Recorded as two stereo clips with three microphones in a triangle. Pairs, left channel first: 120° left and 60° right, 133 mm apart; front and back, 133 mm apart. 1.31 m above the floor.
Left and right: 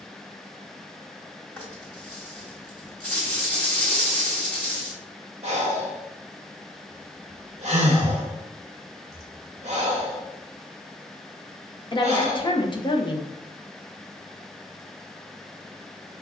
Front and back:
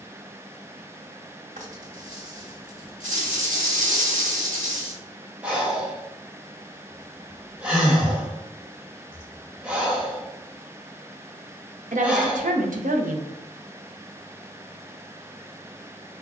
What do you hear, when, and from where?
1.6 s a rattle: 160° right, 1.4 m
5.4 s breathing: 100° right, 0.7 m
11.9 s a woman speaking: 175° left, 0.6 m